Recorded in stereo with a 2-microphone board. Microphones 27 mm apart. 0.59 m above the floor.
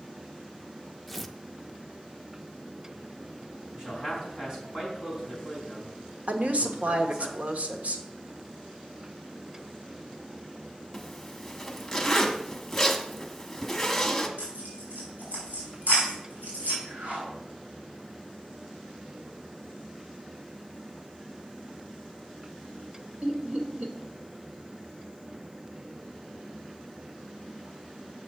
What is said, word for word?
We shall have to pass quite close to the playground. A new supply of explosives.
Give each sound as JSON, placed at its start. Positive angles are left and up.
{"t": 1.1, "sound": "tearing paper", "side_deg": 0, "distance_m": 0.5}
{"t": 3.7, "sound": "a man speaking", "side_deg": -20, "distance_m": 4.5}
{"t": 6.3, "sound": "a woman speaking", "side_deg": -60, "distance_m": 1.1}
{"t": 10.9, "sound": "a zipper", "side_deg": 10, "distance_m": 1.1}
{"t": 14.4, "sound": "tearing paper", "side_deg": -70, "distance_m": 5.5}
{"t": 16.8, "sound": "a whoosh", "side_deg": -75, "distance_m": 3.0}
{"t": 23.2, "sound": "laughter", "side_deg": -45, "distance_m": 1.5}